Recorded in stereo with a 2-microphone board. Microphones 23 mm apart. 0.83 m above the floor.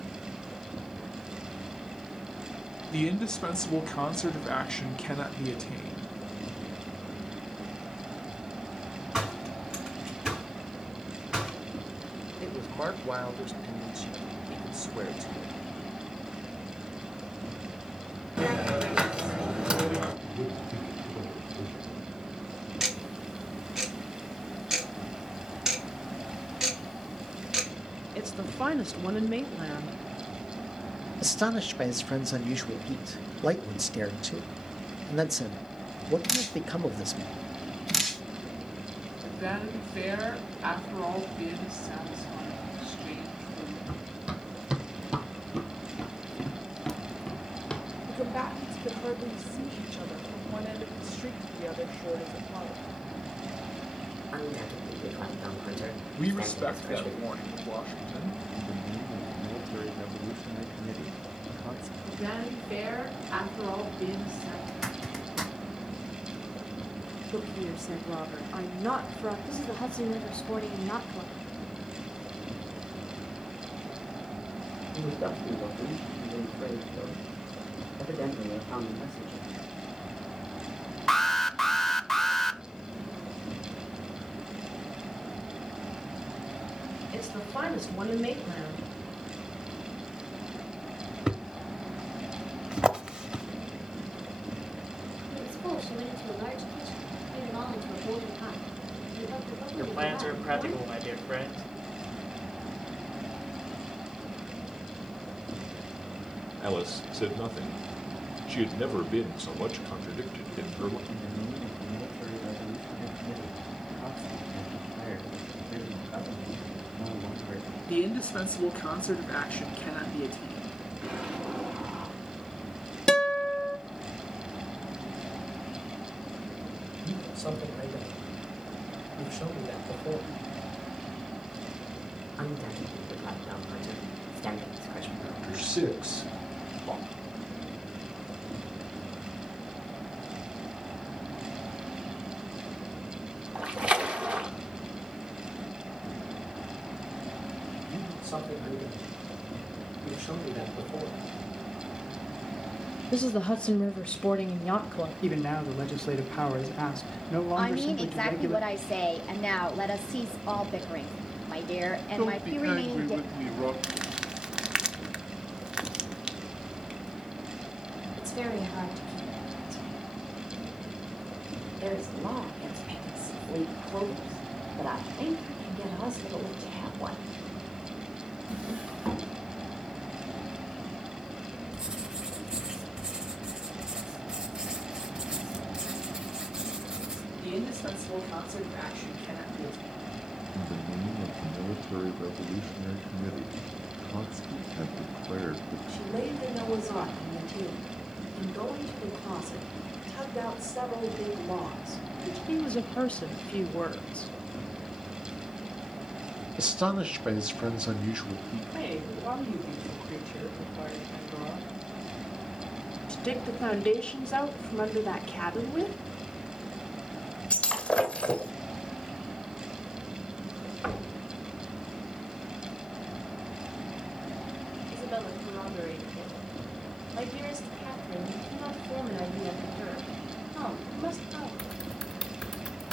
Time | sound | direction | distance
2.9 | a man speaking | 25° left (ahead or behind) | 0.7 m
9.1 | a door slam | 35° right (ahead or behind) | 4.5 m
12.4 | a woman speaking | 30° right (ahead or behind) | 0.9 m
18.4 | a hiss | 50° right (ahead or behind) | 1.6 m
20.2 | a man speaking | 50° right (ahead or behind) | 2.5 m
22.8 | ticking | 20° right (ahead or behind) | 1.6 m
28.1 | a woman speaking | 25° right (ahead or behind) | 0.5 m
31.2 | a man speaking | 15° right (ahead or behind) | 0.7 m
36.2 | dripping | 5° right (ahead or behind) | 1.1 m
39.2 | a woman speaking | 50° right (ahead or behind) | 2 m
43.9 | running footsteps | 45° right (ahead or behind) | 1.6 m
48.1 | a woman speaking | 20° right (ahead or behind) | 1.5 m
54.3 | a man speaking | 75° right (ahead or behind) | 3 m
56.2 | a man speaking | 55° left (ahead or behind) | 1.0 m
58.5 | a man speaking | 30° right (ahead or behind) | 0.8 m
62.0 | a woman speaking | 50° right (ahead or behind) | 3 m
64.7 | a zipper | 25° right (ahead or behind) | 2.5 m
67.3 | a woman speaking | 20° right (ahead or behind) | 1.0 m
69.5 | a woman speaking | 45° left (ahead or behind) | 0.7 m
74.9 | a man speaking | 10° right (ahead or behind) | 2.5 m
81.1 | an alarm | 10° left (ahead or behind) | 0.7 m
87.1 | a woman speaking | 55° right (ahead or behind) | 4 m
91.3 | a thud | 35° right (ahead or behind) | 0.7 m
95.3 | a woman speaking | 60° right (ahead or behind) | 4.5 m
99.8 | a man speaking | 45° right (ahead or behind) | 1.4 m
106.6 | a man speaking | 20° right (ahead or behind) | 1.0 m
111.1 | a man speaking | 35° right (ahead or behind) | 4 m
117.9 | a man speaking | 65° left (ahead or behind) | 1.4 m
121.0 | an explosion | 70° right (ahead or behind) | 4 m
123.1 | a guitar | 25° left (ahead or behind) | 0.9 m
127.0 | a man speaking | 10° right (ahead or behind) | 3 m
132.4 | a man speaking | 45° right (ahead or behind) | 2.5 m
135.2 | a man speaking | 50° right (ahead or behind) | 2.5 m
136.9 | a pop | 10° right (ahead or behind) | 4 m
143.6 | a splash | 70° right (ahead or behind) | 1.2 m
147.9 | a man speaking | 70° right (ahead or behind) | 5 m
153.1 | a woman speaking | 50° left (ahead or behind) | 0.6 m
155.2 | a man speaking | 25° left (ahead or behind) | 1.1 m
157.6 | a woman speaking | 25° left (ahead or behind) | 0.5 m
162.2 | a man speaking | 45° right (ahead or behind) | 0.7 m
163.8 | crumpling | 35° right (ahead or behind) | 0.6 m
168.2 | a woman speaking | 25° right (ahead or behind) | 3.5 m
171.8 | a woman speaking | 55° right (ahead or behind) | 1.5 m
178.5 | a drawer | 65° right (ahead or behind) | 3 m
181.7 | writing | 40° right (ahead or behind) | 1.6 m
187.4 | a man speaking | 80° right | 3 m
190.5 | a man speaking | 25° right (ahead or behind) | 0.7 m
195.9 | a woman speaking | 25° right (ahead or behind) | 4 m
202.5 | a woman speaking | 55° left (ahead or behind) | 0.5 m
206.6 | a man speaking | 45° right (ahead or behind) | 0.8 m
208.7 | a woman speaking | 45° right (ahead or behind) | 2.5 m
213.1 | a woman speaking | 35° left (ahead or behind) | 1.4 m
217.5 | breaking glass | 45° left (ahead or behind) | 1.6 m
220.8 | knocking | 70° right (ahead or behind) | 5.5 m
224.9 | a woman speaking | 35° right (ahead or behind) | 2.5 m
231.6 | typing on a keyboard | 15° left (ahead or behind) | 1.6 m